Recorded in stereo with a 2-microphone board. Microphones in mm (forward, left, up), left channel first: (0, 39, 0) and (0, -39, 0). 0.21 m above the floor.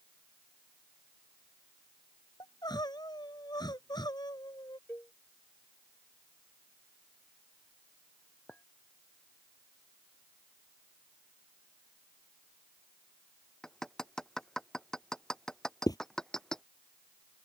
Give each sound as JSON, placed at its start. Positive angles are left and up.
{"t": 2.4, "sound": "crying", "side_deg": 60}
{"t": 4.9, "sound": "a cowbell", "side_deg": 30}
{"t": 8.5, "sound": "a clink", "side_deg": 15}
{"t": 13.6, "sound": "hammering", "side_deg": 10}
{"t": 15.9, "sound": "a zipper", "side_deg": 55}